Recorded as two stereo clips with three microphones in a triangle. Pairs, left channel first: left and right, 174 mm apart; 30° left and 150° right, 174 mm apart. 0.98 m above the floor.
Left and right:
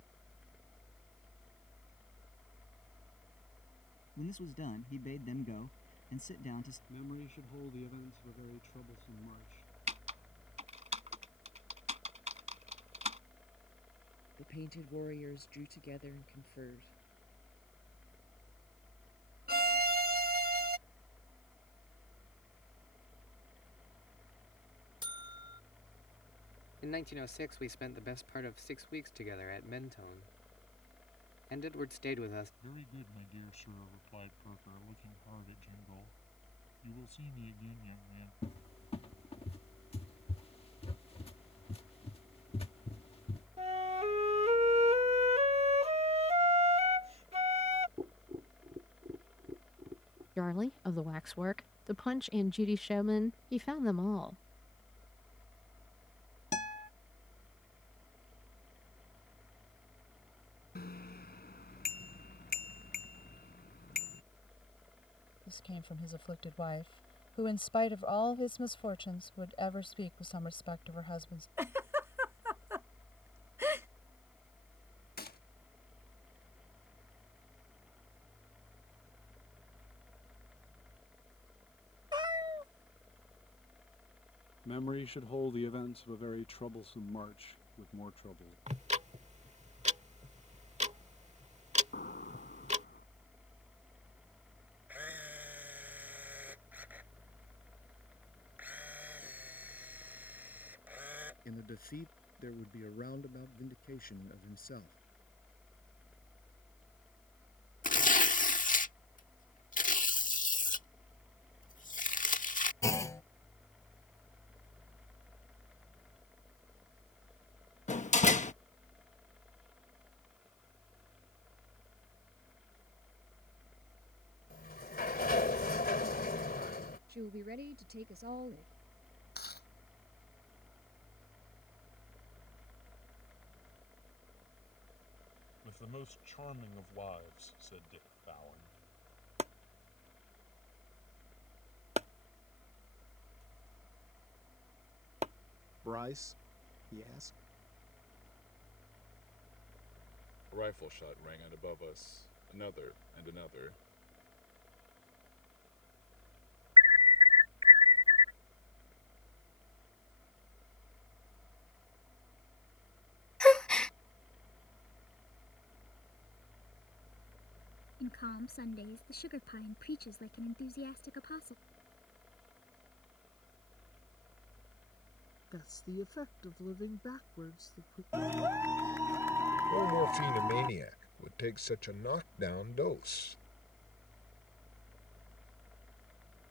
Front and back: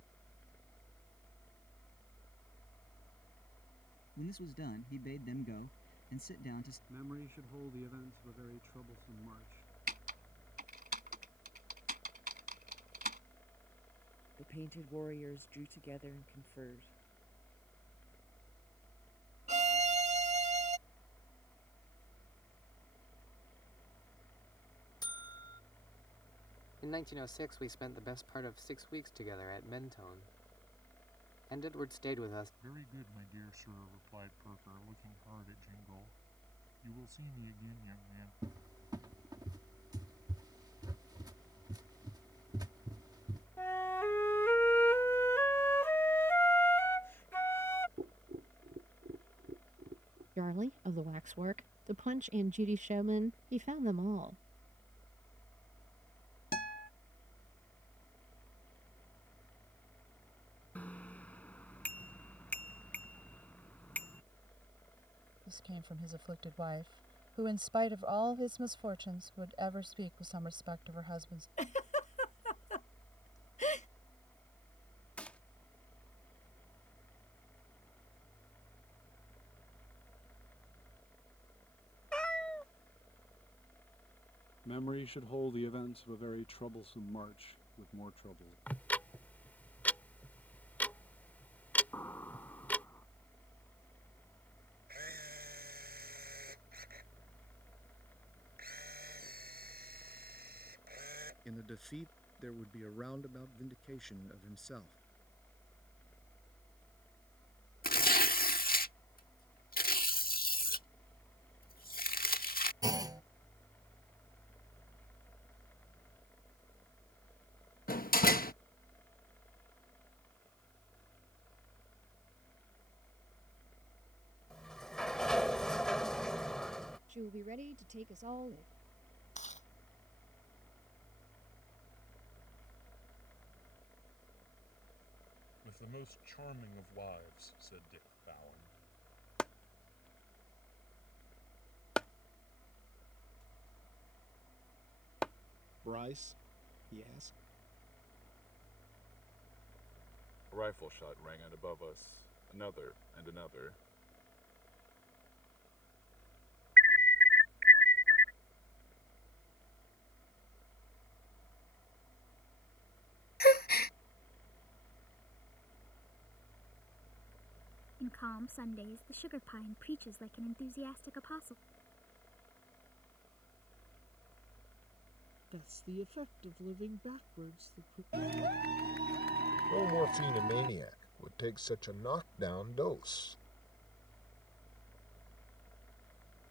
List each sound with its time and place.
4.2 s a man speaking: 50° left
6.9 s a man speaking: 135° left
9.9 s typing on a keyboard: 130° right
14.4 s a woman speaking: 105° left
19.5 s a violin: 105° right
25.0 s a buzzer: 35° right
26.8 s a man speaking: 95° left
32.6 s a man speaking: 140° left
38.4 s a cupboard door: 145° left
43.6 s a flute: 45° right
48.0 s tapping: 135° right
50.4 s a woman speaking: straight behind
56.5 s a guitar: 50° left
60.8 s a bicycle bell: 110° left
65.5 s a woman speaking: 150° left
71.6 s a giggle: 15° right
75.2 s a gunshot: 110° left
82.1 s a cat meowing: 50° right
84.7 s a man speaking: 60° left
88.7 s ticking: 50° right
91.9 s an explosion: 105° left
94.9 s a camera shutter: 170° right
101.5 s a man speaking: 120° left
107.8 s tearing paper: 55° left
112.8 s a clunk: 155° left
117.9 s a door slam: 50° left
124.5 s a sliding door: 115° left
127.1 s a woman speaking: 105° right
129.3 s chewing: 75° left
135.6 s a man speaking: 45° left
139.4 s chopping: 55° right
145.8 s a man speaking: 155° right
150.5 s a man speaking: 105° left
156.8 s an alarm: 150° right
163.4 s a gasp: 5° left
168.0 s a woman speaking: 110° left
175.5 s a woman speaking: 160° left
178.1 s a clap: 165° right
179.7 s a man speaking: 95° left